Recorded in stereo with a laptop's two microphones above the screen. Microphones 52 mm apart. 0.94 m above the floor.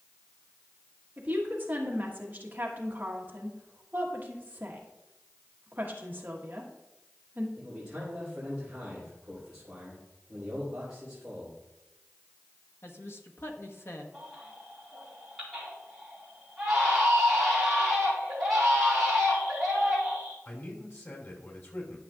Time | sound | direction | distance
1.2 | a woman speaking | 35° right (ahead or behind) | 1.3 m
7.6 | a man speaking | centre (ahead or behind) | 3 m
12.8 | a woman speaking | 50° left (ahead or behind) | 1.1 m
14.1 | a baby crying | centre (ahead or behind) | 4 m
20.4 | a man speaking | 55° left (ahead or behind) | 3 m